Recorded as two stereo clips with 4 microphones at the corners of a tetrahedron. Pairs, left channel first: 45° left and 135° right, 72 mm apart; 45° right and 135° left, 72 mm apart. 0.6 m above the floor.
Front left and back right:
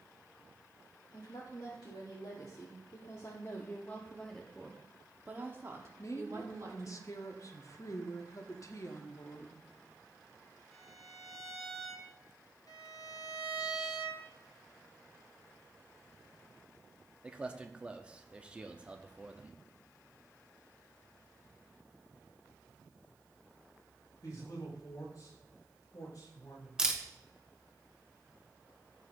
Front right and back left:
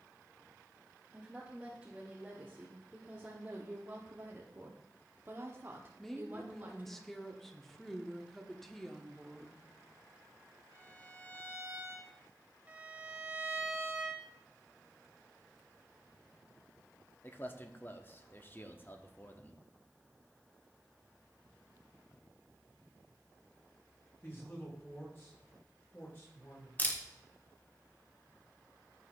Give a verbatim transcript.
I've not left you any legacy because I know you're well provided for, but I thought maybe you might like to scare up some fruit or a cup of tea on board. They clustered close, their shields held before them. These little forts, forts were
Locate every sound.
1.1 s a woman speaking: 50° left, 2.5 m; by 7.0 s 165° right, 2 m
6.0 s a woman speaking: 40° left, 1.1 m
10.7 s a violin: 135° left, 3.5 m
12.7 s a violin: 70° left, 1.7 m
17.2 s a man speaking: 70° right, 0.9 m
24.2 s a man speaking: 10° left, 4.5 m
26.8 s a camera shutter: 65° right, 1.3 m